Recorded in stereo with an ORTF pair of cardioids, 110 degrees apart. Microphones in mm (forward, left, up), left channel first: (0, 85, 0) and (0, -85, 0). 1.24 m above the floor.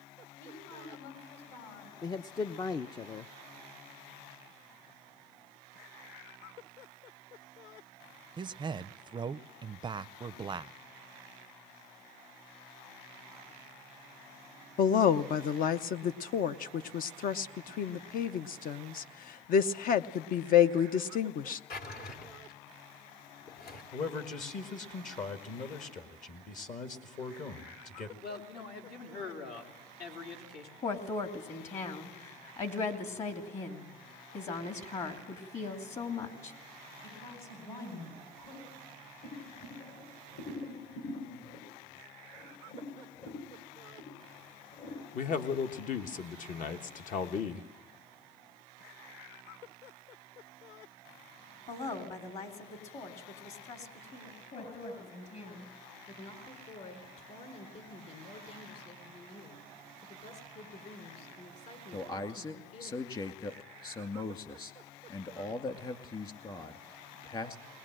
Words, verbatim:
They had stood by each other. His head, throat, and back were black. Below, by the lights of the torch which was thrust between the paving stones, this head could be vaguely distinguished. However, Josephus contrived another stratagem besides the foregoing to get... Well, you know, I have given her uh, every education. Poor Thorpe is in town. I dread the sight of him. His honest heart would feel so much. We have little to do, said the two knights, to tell thee. Below, by the lights of the torch which was thrust between the poor Thorpe and town, but not before it had torn and bitten him more dangerously than he knew, for the dust hid the wounds and excitement. So Isaac, so Jacob, so Moses, and all that have pleased God, passed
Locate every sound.
0.4 s a woman speaking: 65° left, 7.5 m
2.0 s a man speaking: 20° left, 0.5 m
8.4 s a man speaking: 30° right, 0.5 m
14.8 s a woman speaking: 60° left, 0.8 m
21.7 s a drawer: 70° left, 2.5 m
23.9 s a man speaking: 50° left, 1.8 m
28.2 s a man speaking: 70° left, 3.5 m
30.8 s a woman speaking: 45° left, 2.5 m
37.0 s a woman speaking: 65° left, 9.5 m
39.2 s boiling: 55° left, 5 m
45.1 s a man speaking: 50° left, 1.2 m
51.7 s a woman speaking: 45° left, 3 m
54.5 s a woman speaking: 45° left, 7.5 m
56.1 s a woman speaking: 45° left, 4.5 m
61.9 s a man speaking: 30° left, 2 m